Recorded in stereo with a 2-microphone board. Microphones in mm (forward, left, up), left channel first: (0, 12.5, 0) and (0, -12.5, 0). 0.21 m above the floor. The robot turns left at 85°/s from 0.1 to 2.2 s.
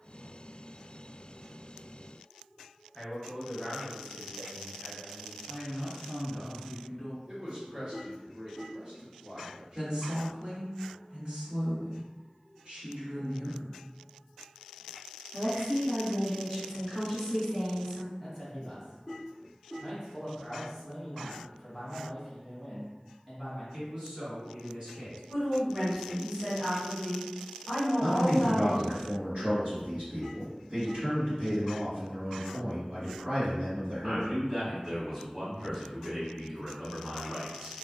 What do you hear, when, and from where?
2.9 s a man speaking: 25° left (ahead or behind), 1.1 m
5.5 s a woman speaking: 20° left (ahead or behind), 0.9 m
7.3 s a man speaking: 25° right (ahead or behind), 1.0 m
9.8 s a woman speaking: 50° right (ahead or behind), 1.8 m
15.3 s a woman speaking: 15° right (ahead or behind), 1.2 m
18.2 s a man speaking: 5° right (ahead or behind), 1.3 m
23.7 s a man speaking: 40° right (ahead or behind), 1.9 m
25.3 s a woman speaking: centre (ahead or behind), 1.2 m
28.0 s a man speaking: 50° right (ahead or behind), 1.7 m
34.0 s a man speaking: 10° right (ahead or behind), 1.1 m